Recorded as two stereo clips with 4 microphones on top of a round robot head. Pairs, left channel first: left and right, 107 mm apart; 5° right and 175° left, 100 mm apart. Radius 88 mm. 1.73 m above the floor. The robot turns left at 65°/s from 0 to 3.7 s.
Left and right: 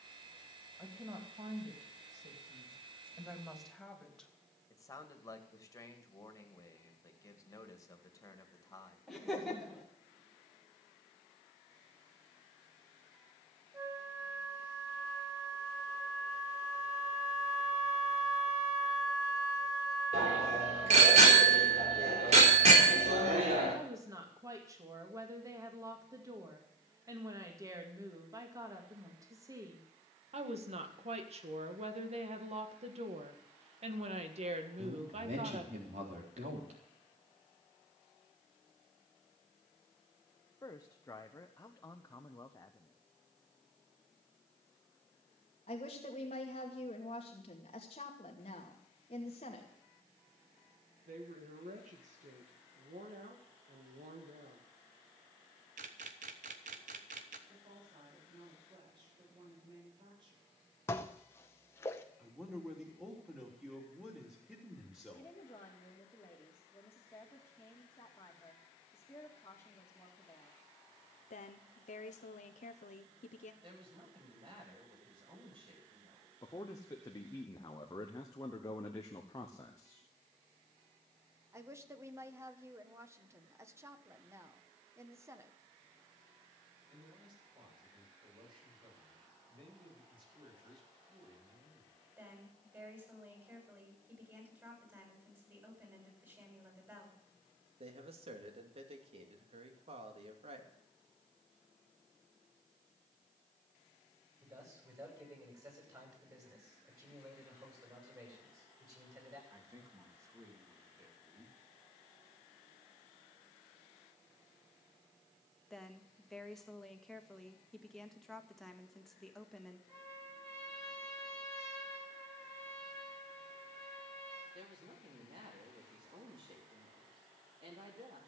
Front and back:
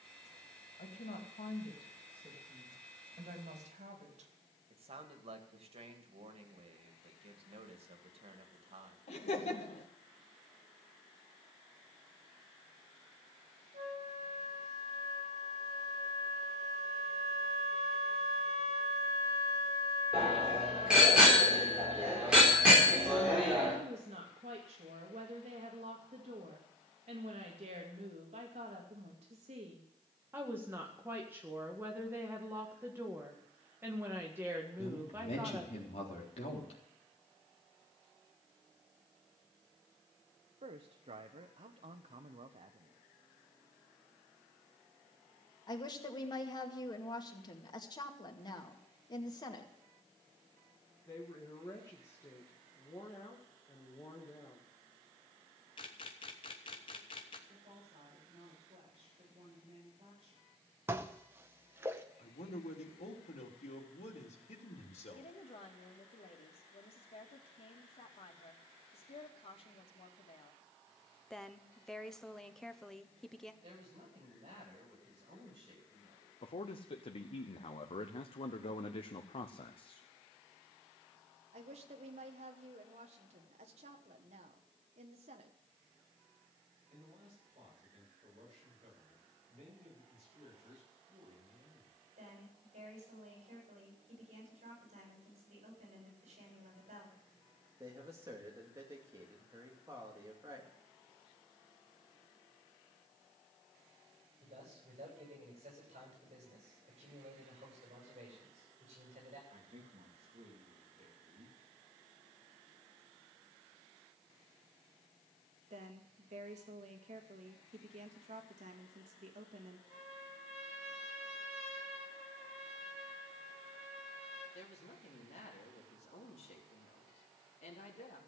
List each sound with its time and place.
0.8 s a woman speaking: 5° left, 3 m; by 4.3 s 175° left, 3 m
4.7 s a man speaking: 150° left, 2 m
9.1 s laughter: straight ahead, 2 m
13.7 s a flute: 160° right, 8 m
20.1 s a bicycle bell: 105° right, 4 m
23.7 s a woman speaking: 150° right, 2 m
30.3 s a woman speaking: 110° right, 1.9 m
34.8 s a man speaking: 50° right, 3.5 m
40.6 s a man speaking: 150° left, 1.0 m
45.7 s a woman speaking: 40° left, 2 m
51.1 s a woman speaking: 75° right, 2.0 m
55.8 s a camera shutter: 65° right, 0.8 m
57.5 s a woman speaking: 135° right, 8.5 m
60.9 s dishes clattering: 130° left, 0.7 m
62.2 s a man speaking: 5° right, 3 m
65.1 s a woman speaking: 15° left, 2.5 m
71.3 s a woman speaking: 80° left, 1.0 m
73.6 s a woman speaking: 130° right, 10 m
76.4 s a man speaking: 25° left, 1.0 m
81.5 s a woman speaking: 155° right, 1.6 m
86.9 s a man speaking: 135° right, 9 m
92.2 s a woman speaking: 160° right, 7.5 m
97.8 s a man speaking: 115° right, 2.5 m
104.4 s a man speaking: 150° right, 10 m
109.5 s a man speaking: 150° right, 3.5 m
115.7 s a woman speaking: 175° left, 1.8 m
119.9 s a trumpet: 115° right, 9.5 m
124.5 s a woman speaking: 35° right, 3.5 m